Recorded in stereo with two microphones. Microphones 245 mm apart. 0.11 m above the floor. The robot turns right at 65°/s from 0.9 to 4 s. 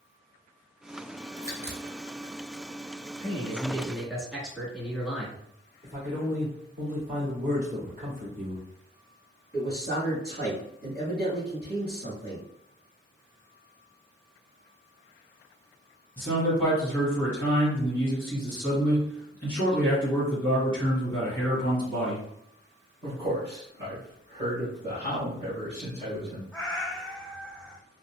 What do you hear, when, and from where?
1.4 s a crack: 35° right (ahead or behind), 0.7 m; by 2.3 s 30° right (ahead or behind), 0.7 m
3.2 s a man speaking: 15° left (ahead or behind), 1.1 m; by 5.4 s centre (ahead or behind), 1.1 m
5.8 s a man speaking: 40° right (ahead or behind), 2.0 m
9.5 s a man speaking: 40° right (ahead or behind), 1.9 m
16.2 s a man speaking: 10° left (ahead or behind), 1.7 m
23.0 s a man speaking: 25° right (ahead or behind), 1.9 m
26.5 s a cat meowing: centre (ahead or behind), 0.8 m